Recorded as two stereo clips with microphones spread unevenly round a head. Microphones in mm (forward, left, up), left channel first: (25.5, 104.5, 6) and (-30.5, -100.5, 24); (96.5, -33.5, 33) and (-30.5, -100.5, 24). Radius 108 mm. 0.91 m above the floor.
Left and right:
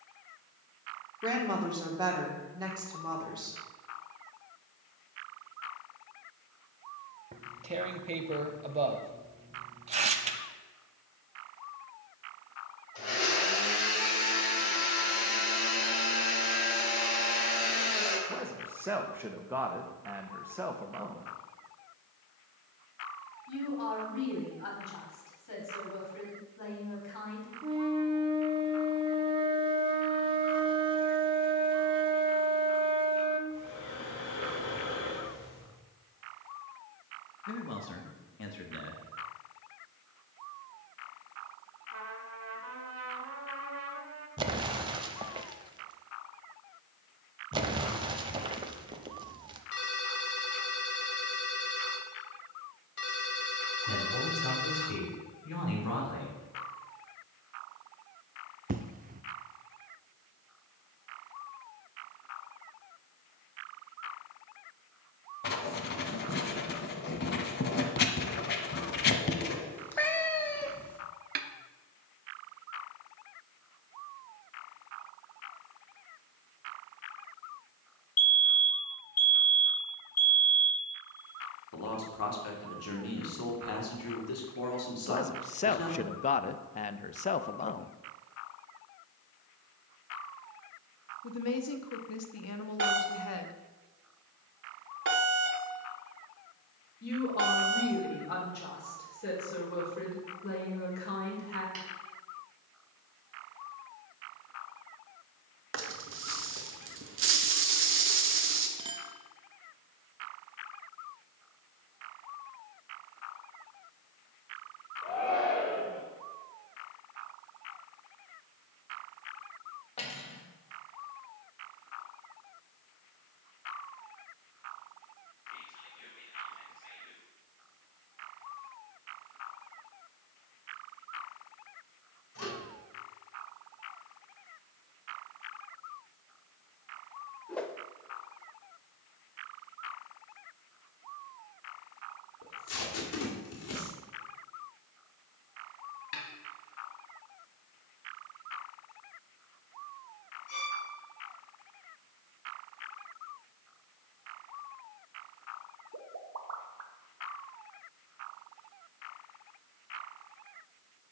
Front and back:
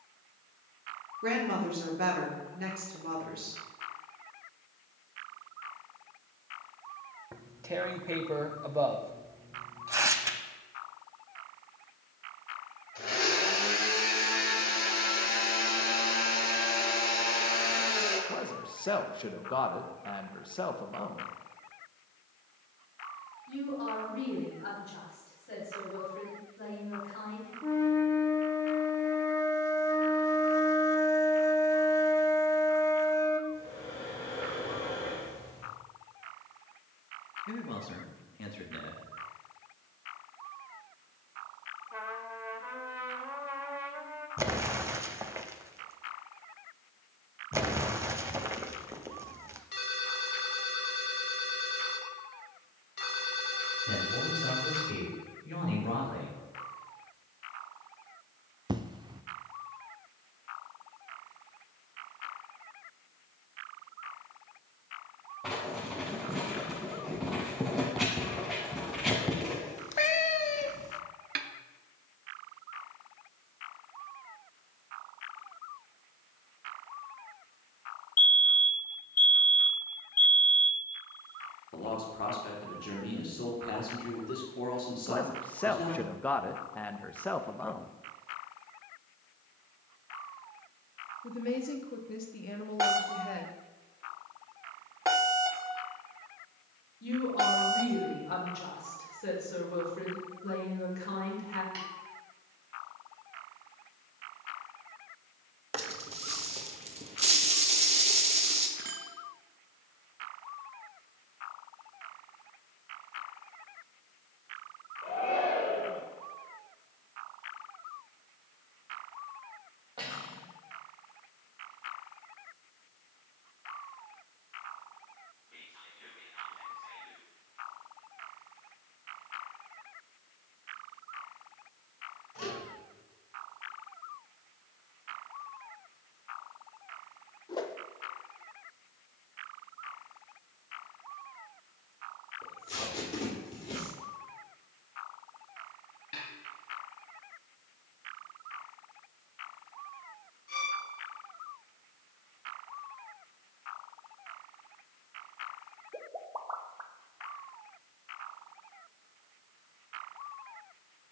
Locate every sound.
1.2 s a woman speaking: straight behind, 2.5 m
7.3 s tearing paper: 90° right, 0.8 m
12.9 s a blender: 20° left, 4.5 m
18.3 s a man speaking: 25° right, 1.4 m
23.5 s a woman speaking: 65° left, 5 m
27.6 s a flute: 40° right, 1.1 m
33.5 s breathing: 95° left, 2.5 m
37.5 s a man speaking: 45° left, 1.6 m
41.9 s a trumpet: 80° right, 2.0 m
44.4 s an explosion: 95° right, 0.7 m
49.7 s a ringtone: 35° left, 3 m
53.9 s a man speaking: 60° left, 5 m
58.7 s an explosion: 105° right, 0.6 m
65.4 s writing: 115° left, 1.3 m
69.7 s a cat meowing: 10° right, 1.0 m
71.3 s a snare drum: 150° right, 0.7 m
78.2 s a fire alarm: 30° left, 2.5 m
81.7 s a man speaking: 65° left, 3 m
85.1 s a man speaking: 110° left, 0.6 m
91.2 s a woman speaking: 65° left, 1.3 m
92.8 s a doorbell: 95° right, 1.6 m
97.0 s a woman speaking: 30° left, 3.5 m
101.8 s a snare drum: 160° right, 2.5 m
105.7 s a rattle: 125° right, 1.4 m
108.8 s a clink: 175° right, 0.7 m
115.0 s a shout: straight ahead, 2.5 m
120.0 s cutlery clinking: 140° left, 2.0 m
125.5 s whispering: 120° left, 1.3 m
132.3 s a microwave: 55° left, 5 m
137.5 s a whoosh: 15° right, 0.7 m
142.4 s tape being pulled: 85° left, 3 m
146.1 s a snare drum: 90° left, 3 m
150.5 s a violin: 15° left, 4.5 m
155.9 s a pop: 90° right, 1.3 m